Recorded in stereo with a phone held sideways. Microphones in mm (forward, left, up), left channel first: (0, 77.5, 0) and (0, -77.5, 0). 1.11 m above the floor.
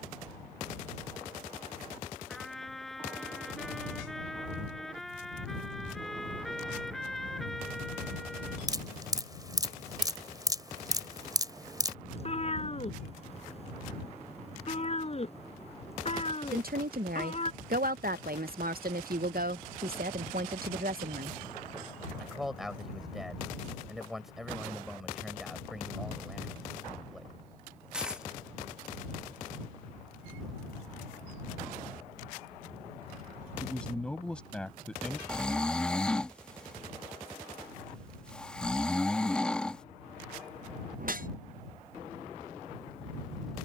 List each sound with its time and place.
2.3 s a trumpet: centre (ahead or behind)
8.7 s dripping: 25° right (ahead or behind)
12.1 s a cat meowing: 40° left (ahead or behind)
16.5 s a woman speaking: 75° right (ahead or behind)
22.2 s a man speaking: centre (ahead or behind)
27.9 s a dropped coin: 5° right (ahead or behind)
33.6 s a man speaking: 5° left (ahead or behind)
35.3 s snoring: 5° left (ahead or behind)
41.0 s a whoosh: 65° right (ahead or behind)